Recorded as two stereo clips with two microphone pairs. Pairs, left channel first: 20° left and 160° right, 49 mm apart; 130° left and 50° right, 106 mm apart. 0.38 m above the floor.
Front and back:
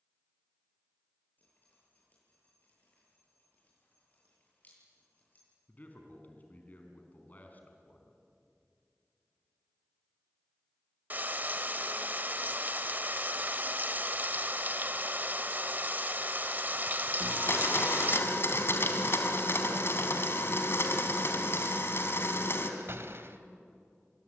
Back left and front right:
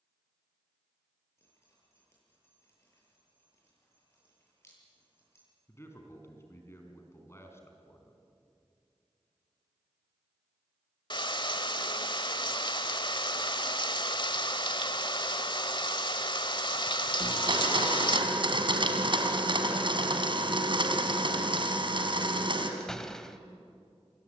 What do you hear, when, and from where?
1.4 s dripping: 65° left, 9.5 m
5.7 s a man speaking: 65° left, 4.5 m
11.1 s frying: 160° left, 1.2 m
17.2 s a blender: 15° right, 2.5 m
22.8 s a door slam: 145° right, 1.4 m